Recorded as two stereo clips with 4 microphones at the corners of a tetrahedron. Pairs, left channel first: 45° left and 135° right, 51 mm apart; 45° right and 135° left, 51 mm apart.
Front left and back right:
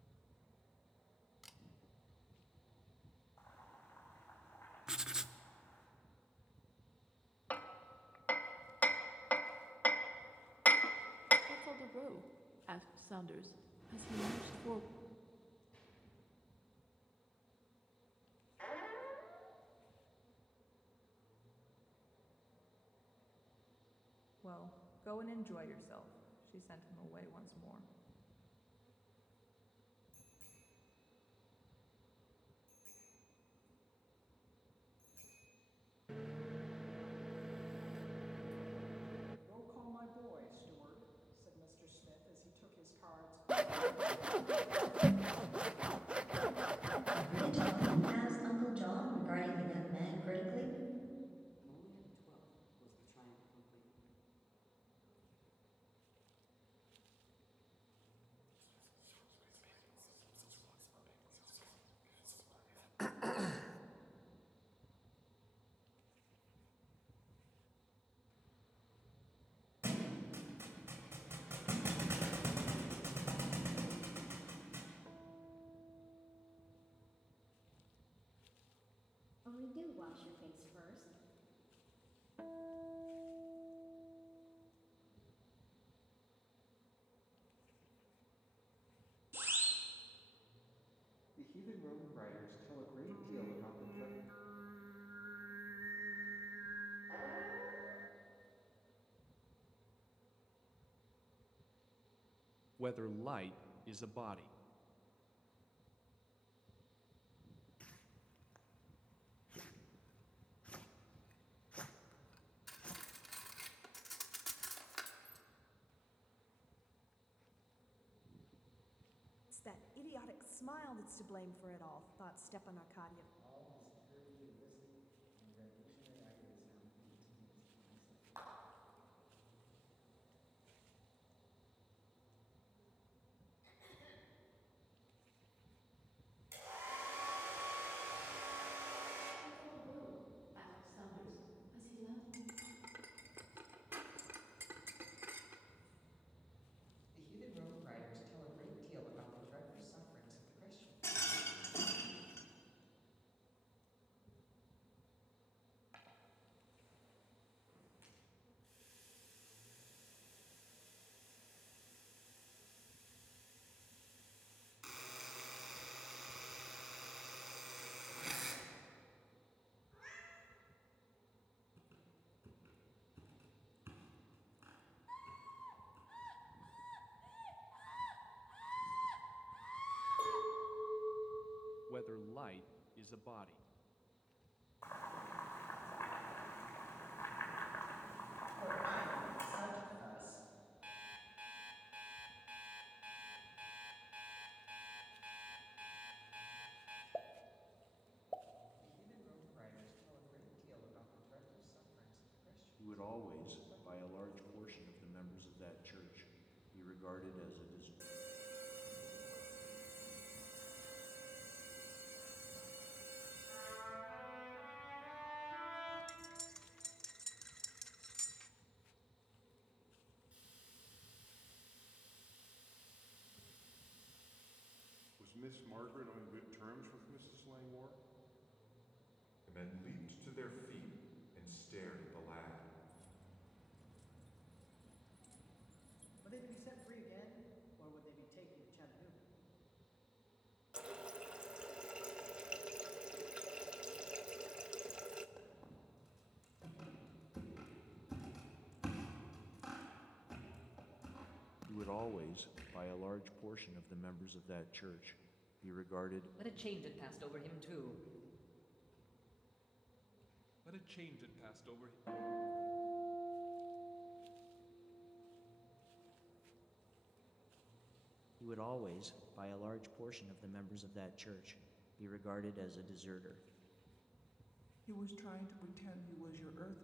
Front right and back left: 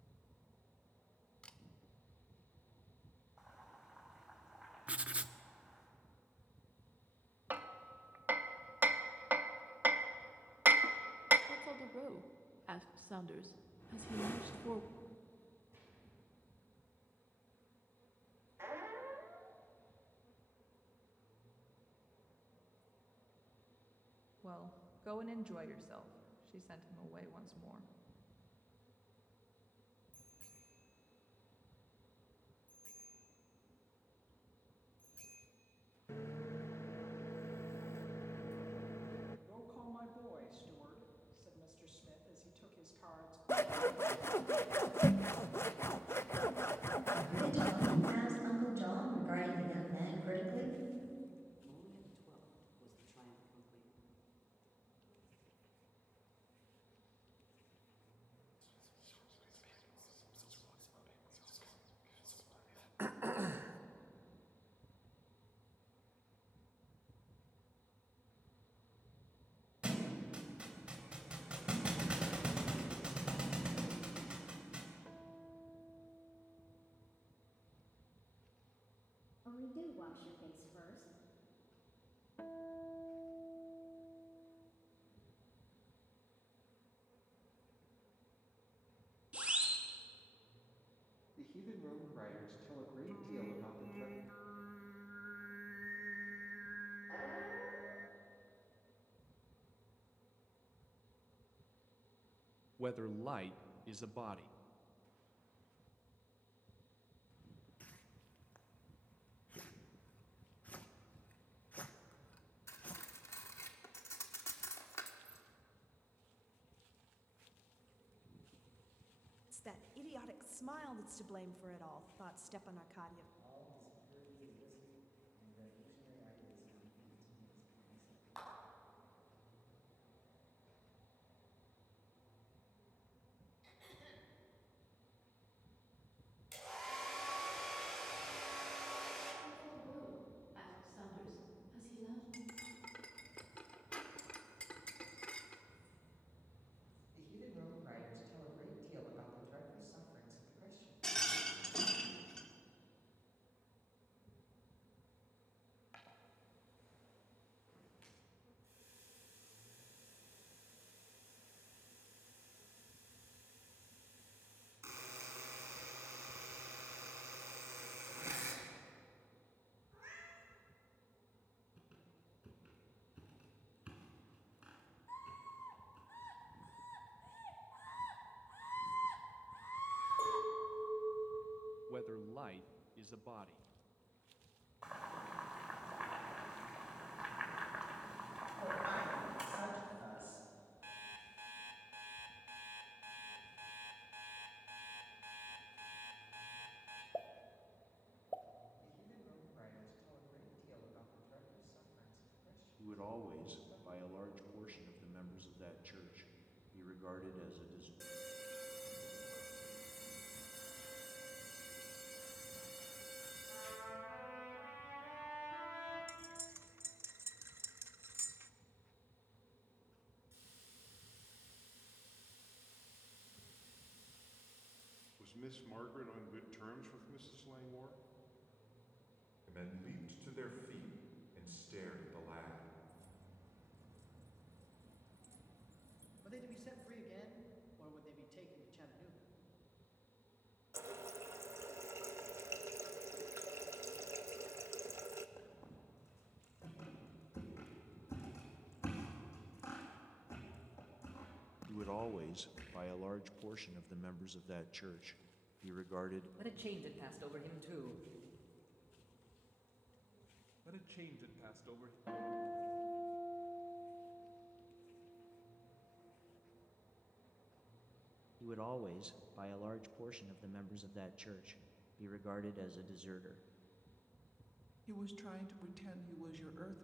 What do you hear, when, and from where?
1.4 s a camera shutter: 60° right, 0.7 m
3.4 s boiling: 60° left, 5.5 m
4.9 s writing: 165° left, 0.6 m
7.5 s hammering: 90° left, 0.8 m
11.5 s a woman speaking: straight behind, 0.9 m
13.8 s a whoosh: 45° right, 0.8 m
15.7 s a gunshot: 110° left, 9.5 m
18.6 s a squeak: 105° left, 1.1 m
24.4 s a woman speaking: 70° left, 1.2 m
30.1 s a bicycle bell: 105° right, 8.5 m
36.1 s a microwave: 60° right, 0.6 m
39.5 s a woman speaking: 150° right, 2 m
43.5 s scissors: 70° right, 0.5 m
47.1 s a woman speaking: 155° left, 7 m
51.7 s a man speaking: 40° left, 4 m
58.6 s whispering: 105° right, 1.0 m
63.0 s throat clearing: 125° left, 0.8 m
69.8 s a thud: 155° right, 2.5 m
75.0 s a guitar: 145° right, 1.0 m
79.5 s a woman speaking: 70° right, 1.9 m
82.4 s a guitar: 90° right, 0.8 m
89.3 s a siren: 165° right, 2 m
91.4 s a man speaking: 25° left, 2 m
93.1 s singing: 145° right, 1.0 m
97.1 s a squeak: 95° right, 3.5 m
102.8 s a man speaking: straight behind, 0.5 m
107.8 s a whoosh: 5° right, 0.9 m
112.7 s cutlery clinking: 45° right, 1.4 m
119.5 s a woman speaking: 50° left, 1.0 m
123.4 s a man speaking: 160° left, 5 m
128.4 s a clap: 130° right, 6.5 m
133.6 s throat clearing: 45° left, 5.5 m
136.5 s a hair dryer: 130° right, 7 m
139.4 s a woman speaking: 155° right, 6.5 m
142.3 s cutlery clinking: 110° right, 1.4 m
145.7 s keys jangling: 100° left, 9.5 m
147.1 s a man speaking: 125° left, 6 m
151.0 s a rattle: 30° left, 1.9 m
155.9 s footsteps: 120° right, 4 m; by 158.1 s 115° right, 5.5 m
158.6 s a running tap: 125° left, 10 m
164.8 s a buzzer: 135° left, 3 m
169.9 s a cat meowing: 120° left, 8.5 m
171.8 s a squeak: 160° right, 3 m
175.1 s a scream: 25° right, 1.9 m
180.2 s a clink: 170° left, 3 m
181.9 s a man speaking: 85° left, 0.5 m
184.8 s boiling: 65° left, 3.5 m
188.6 s a woman speaking: straight behind, 7 m
190.8 s an alarm clock: 165° left, 2 m
197.1 s a pop: 20° right, 1.0 m
198.8 s a man speaking: 60° right, 4.5 m
202.8 s a man speaking: 85° left, 1.9 m
208.0 s an alarm: 135° right, 1.6 m
213.5 s a trumpet: 145° left, 9 m
216.1 s cutlery clinking: 120° left, 0.6 m
220.3 s frying: 160° left, 6 m
225.2 s a man speaking: 120° right, 2.0 m
229.5 s a man speaking: 90° left, 3.5 m
232.9 s keys jangling: 135° left, 1.1 m
236.2 s a man speaking: 35° left, 2.5 m
240.7 s a running tap: 155° left, 0.7 m
245.4 s a squeak: 60° right, 4.5 m
251.7 s a man speaking: 50° left, 0.5 m
256.4 s a man speaking: 110° left, 1.7 m
260.6 s a man speaking: 140° left, 1.2 m
262.1 s a guitar: 80° left, 7 m
268.4 s a man speaking: 150° left, 0.6 m
274.9 s a woman speaking: 50° left, 1.6 m